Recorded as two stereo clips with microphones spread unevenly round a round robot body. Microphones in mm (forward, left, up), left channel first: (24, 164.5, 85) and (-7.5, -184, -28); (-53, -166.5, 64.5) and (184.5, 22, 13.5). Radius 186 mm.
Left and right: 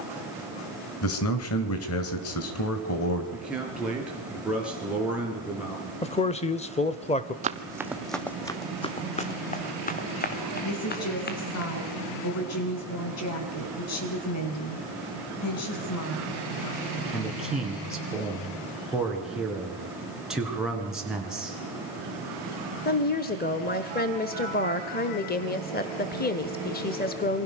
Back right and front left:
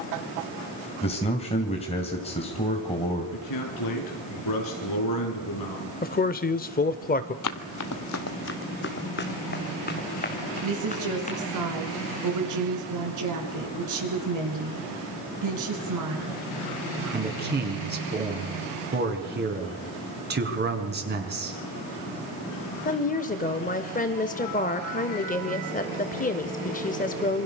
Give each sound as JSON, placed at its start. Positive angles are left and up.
{"t": 1.0, "sound": "a man speaking", "azimuth_deg": 140, "distance_m": 2.5}
{"t": 3.3, "sound": "a man speaking", "azimuth_deg": 180, "distance_m": 5.0}
{"t": 6.0, "sound": "a man speaking", "azimuth_deg": 175, "distance_m": 1.0}
{"t": 7.4, "sound": "running footsteps", "azimuth_deg": -175, "distance_m": 0.6}
{"t": 10.6, "sound": "a woman speaking", "azimuth_deg": 30, "distance_m": 5.0}
{"t": 17.1, "sound": "a man speaking", "azimuth_deg": -15, "distance_m": 4.5}
{"t": 22.9, "sound": "a woman speaking", "azimuth_deg": 160, "distance_m": 1.2}